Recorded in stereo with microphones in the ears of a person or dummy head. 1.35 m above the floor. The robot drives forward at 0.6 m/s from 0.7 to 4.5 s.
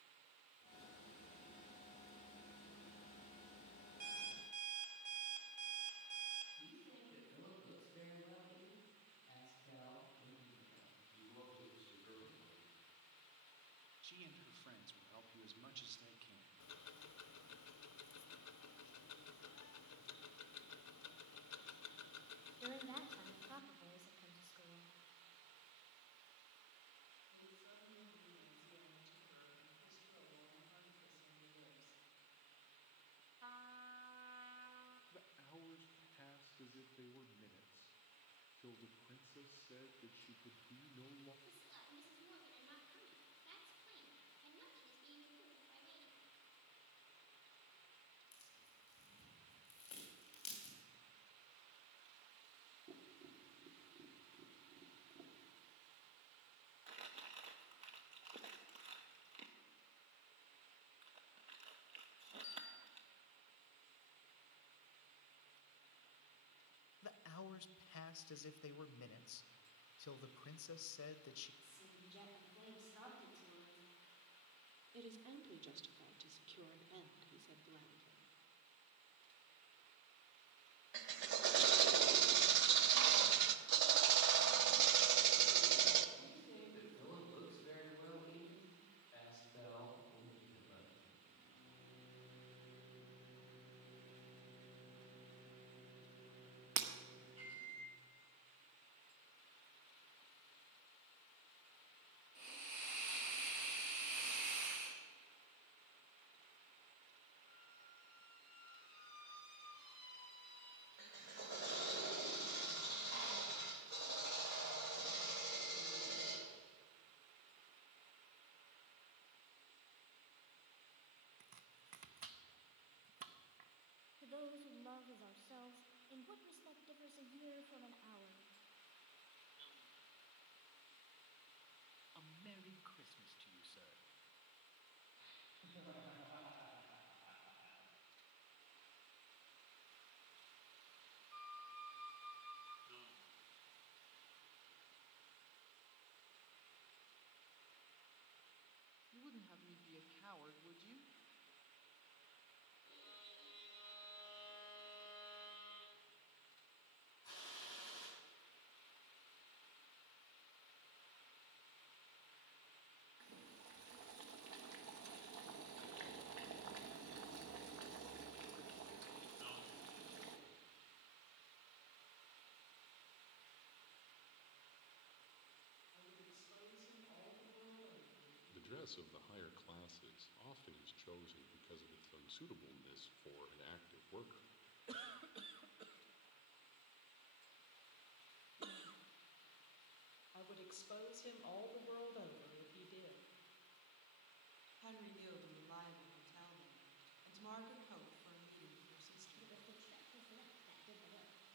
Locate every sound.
4.0 s an alarm clock: 40° right (ahead or behind), 1.1 m; by 6.5 s 35° right (ahead or behind), 1.3 m
6.6 s a woman speaking: 30° left (ahead or behind), 6 m
11.1 s a man speaking: 30° left (ahead or behind), 6.5 m
14.0 s a man speaking: 60° right (ahead or behind), 1.1 m
16.6 s ticking: 85° left, 0.5 m
22.6 s a woman speaking: 10° right (ahead or behind), 1.3 m
27.3 s a woman speaking: 75° right (ahead or behind), 5 m
33.4 s a trumpet: 20° right (ahead or behind), 0.6 m
35.1 s a man speaking: 15° left (ahead or behind), 0.6 m
41.5 s a woman speaking: 70° right (ahead or behind), 4 m
48.3 s tearing paper: 35° left (ahead or behind), 2.5 m
52.9 s tapping: 60° right (ahead or behind), 1.6 m
56.9 s crumpling: 25° right (ahead or behind), 0.8 m
62.4 s a bell: centre (ahead or behind), 2.5 m
67.0 s a man speaking: 75° left (ahead or behind), 0.6 m
71.6 s a woman speaking: 5° left (ahead or behind), 5 m
74.9 s a woman speaking: 40° right (ahead or behind), 0.9 m
80.9 s a drill: 65° right (ahead or behind), 0.9 m
86.2 s a woman speaking: 20° left (ahead or behind), 6.5 m
91.2 s a microwave: 25° right (ahead or behind), 6.5 m
96.8 s breaking glass: 55° right (ahead or behind), 1.0 m
102.3 s a hiss: 60° right (ahead or behind), 2.5 m
107.5 s a squeak: 30° left (ahead or behind), 2.5 m
111.0 s a drill: 45° right (ahead or behind), 3 m
121.4 s chopping: 35° right (ahead or behind), 0.7 m
124.2 s a woman speaking: 25° right (ahead or behind), 0.9 m
129.6 s a man speaking: 50° right (ahead or behind), 2.5 m
132.2 s a man speaking: 5° left (ahead or behind), 0.5 m
135.2 s laughter: 35° right (ahead or behind), 2.5 m
141.3 s a flute: 55° right (ahead or behind), 1.2 m
142.9 s a man speaking: 20° right (ahead or behind), 1.4 m
149.1 s a woman speaking: centre (ahead or behind), 0.6 m
152.8 s a violin: 30° left (ahead or behind), 3.5 m
157.2 s a gunshot: 25° left (ahead or behind), 6.5 m
163.2 s boiling: 75° right (ahead or behind), 1.3 m
169.4 s a man speaking: 5° right (ahead or behind), 6.5 m
175.9 s a woman speaking: 10° left (ahead or behind), 6 m
178.5 s a man speaking: 20° left (ahead or behind), 0.5 m
184.9 s a cough: 20° right (ahead or behind), 0.8 m
190.3 s a woman speaking: 50° left (ahead or behind), 1.1 m
194.8 s a woman speaking: 70° right (ahead or behind), 2 m
199.4 s a woman speaking: 40° right (ahead or behind), 1.6 m